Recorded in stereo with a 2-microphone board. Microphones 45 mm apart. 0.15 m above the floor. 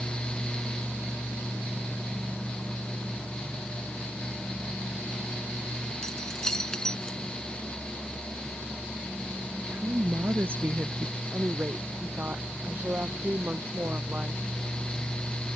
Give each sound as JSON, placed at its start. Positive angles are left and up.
{"t": 6.0, "sound": "keys jangling", "side_deg": 15}
{"t": 9.7, "sound": "a woman speaking", "side_deg": -55}
{"t": 11.3, "sound": "a woman speaking", "side_deg": -40}